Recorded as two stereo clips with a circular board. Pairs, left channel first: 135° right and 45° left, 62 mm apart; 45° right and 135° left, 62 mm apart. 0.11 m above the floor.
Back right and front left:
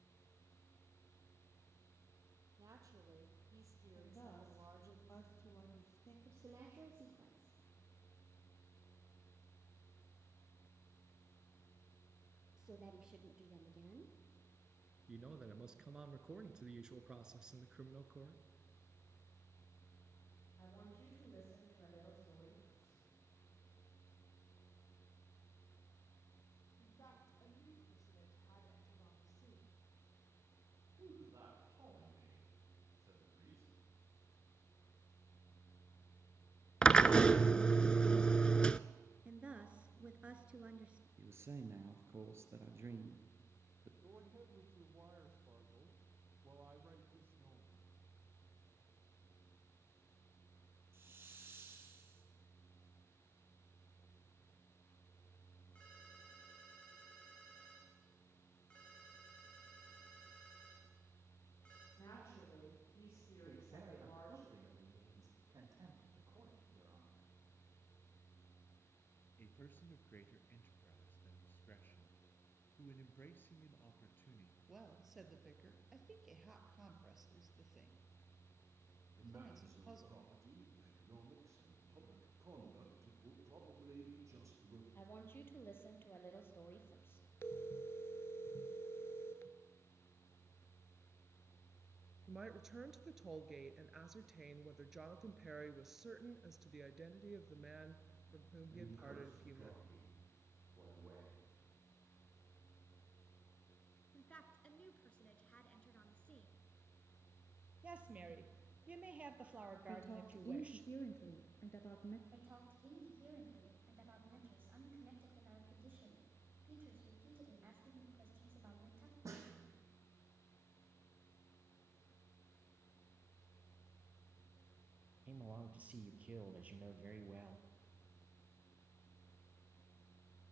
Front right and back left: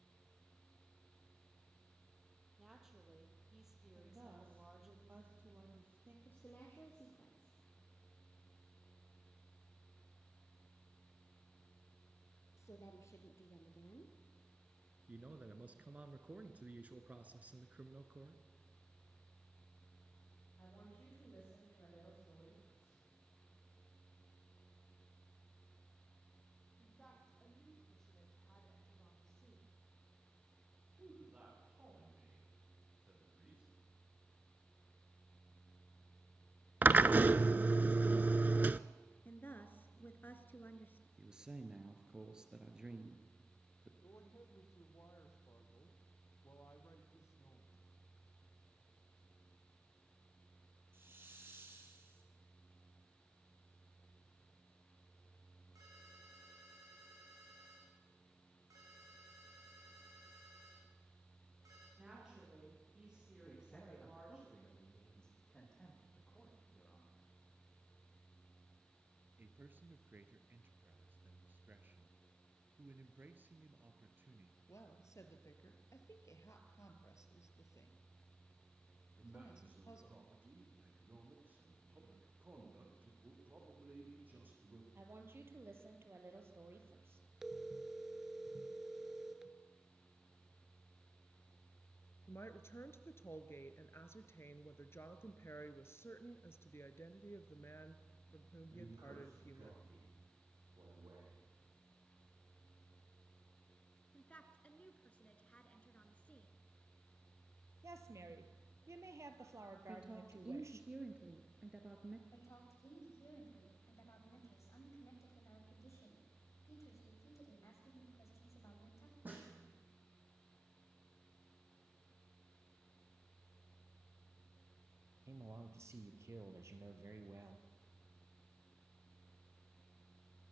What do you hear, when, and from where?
2.6 s a woman speaking: 50° left, 3.5 m
4.0 s a woman speaking: 170° right, 4 m
6.2 s a woman speaking: 10° left, 4 m
12.6 s a woman speaking: 30° right, 2 m
15.1 s a man speaking: 105° left, 1.7 m
20.6 s a woman speaking: 95° right, 8.5 m
26.8 s a woman speaking: 125° right, 4.5 m
31.0 s a man speaking: 70° left, 8.5 m
36.8 s a drill: 165° left, 0.6 m
39.2 s a woman speaking: 10° right, 1.9 m
41.2 s a man speaking: 60° left, 2 m
44.0 s a man speaking: 5° right, 4.5 m
50.9 s a hiss: 90° left, 3.5 m
55.8 s a ringtone: 155° left, 7 m
62.0 s a woman speaking: 145° right, 9.5 m
63.4 s a man speaking: 30° left, 6 m
69.4 s a man speaking: straight behind, 1.8 m
74.7 s a woman speaking: 40° right, 2.5 m
79.2 s a man speaking: 75° left, 7.5 m
85.0 s a woman speaking: straight behind, 3 m
87.4 s a phone ringing: 145° right, 1.1 m
92.3 s a woman speaking: 35° right, 1.6 m
98.7 s a man speaking: 120° left, 8.5 m
104.1 s a woman speaking: 90° right, 1.8 m
107.8 s a woman speaking: 110° left, 2 m
109.9 s a woman speaking: 160° right, 1.7 m
112.3 s a woman speaking: 10° right, 8.5 m
119.2 s a snare drum: 75° left, 5.5 m
125.3 s a man speaking: 105° left, 2.5 m